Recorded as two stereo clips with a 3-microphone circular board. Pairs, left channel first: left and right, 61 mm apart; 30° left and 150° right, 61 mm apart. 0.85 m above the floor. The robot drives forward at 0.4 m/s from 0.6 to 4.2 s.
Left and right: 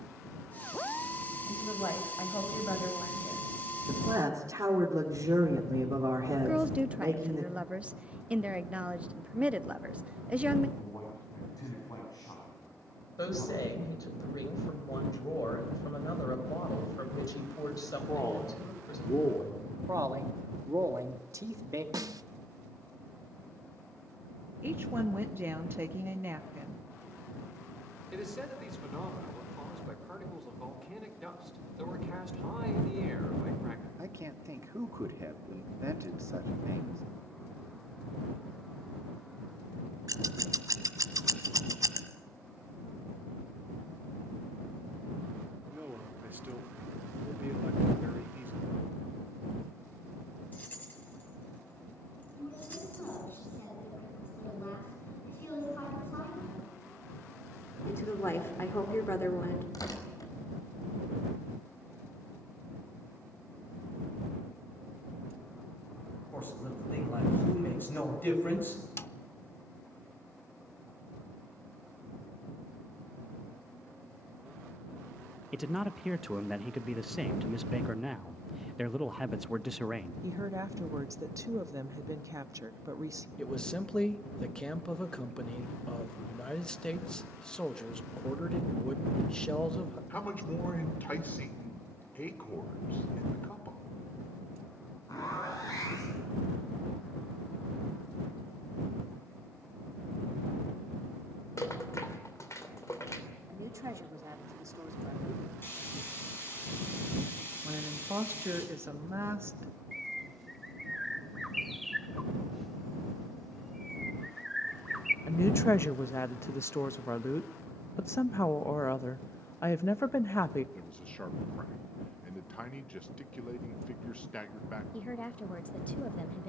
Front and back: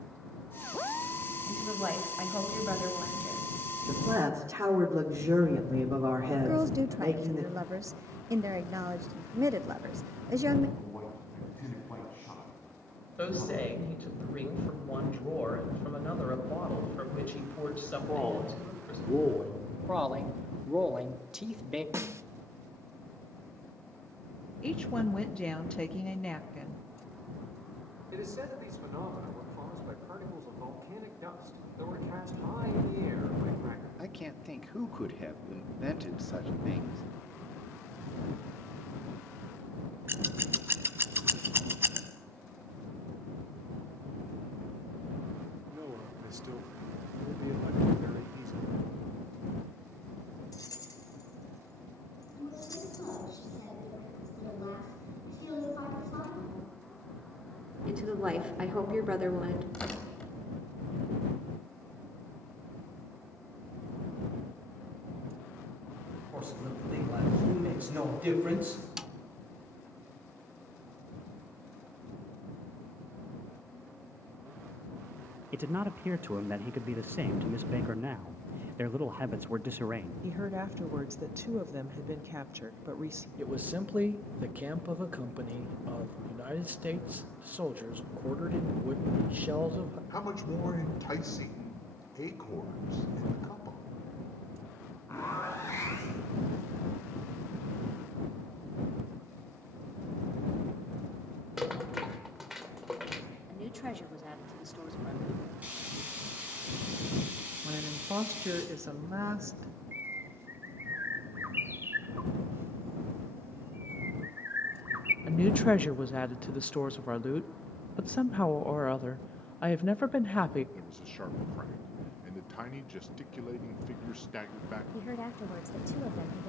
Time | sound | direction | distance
1.4 | a woman speaking | 115° left | 4 m
3.9 | a woman speaking | 115° right | 2.5 m
6.5 | a woman speaking | 155° right | 0.9 m
10.8 | a man speaking | 90° left | 6.5 m
13.2 | a woman speaking | 95° left | 4 m
18.0 | a man speaking | 105° left | 2.5 m
19.9 | a man speaking | 70° right | 1.9 m
21.9 | a snare drum | 105° right | 0.7 m
24.6 | a woman speaking | 45° right | 1.1 m
28.1 | a man speaking | 175° right | 3.5 m
34.0 | a man speaking | 60° right | 1.5 m
40.1 | scissors | 100° right | 1.7 m
45.7 | a man speaking | 150° right | 1.7 m
50.5 | keys jangling | 30° left | 4 m
52.4 | a woman speaking | 40° left | 9 m
57.9 | a woman speaking | 135° left | 2.5 m
59.7 | tearing paper | 105° left | 4.5 m
66.3 | a man speaking | 145° left | 5.5 m
69.0 | a snare drum | 130° left | 0.6 m
75.5 | a man speaking | 175° right | 0.6 m
80.2 | a woman speaking | 110° right | 0.8 m
83.4 | a man speaking | 160° left | 1.1 m
90.1 | a man speaking | 30° left | 3 m
95.1 | a zipper | 75° left | 8.5 m
101.6 | a rattle | 125° left | 3 m
103.5 | a woman speaking | 65° right | 2.5 m
105.6 | frying | 140° left | 7 m
107.6 | a woman speaking | 125° right | 1.4 m
109.9 | a bird | straight behind | 0.7 m
115.3 | a woman speaking | 85° left | 0.6 m
120.7 | a man speaking | 85° left | 0.8 m
124.9 | a woman speaking | 35° left | 0.8 m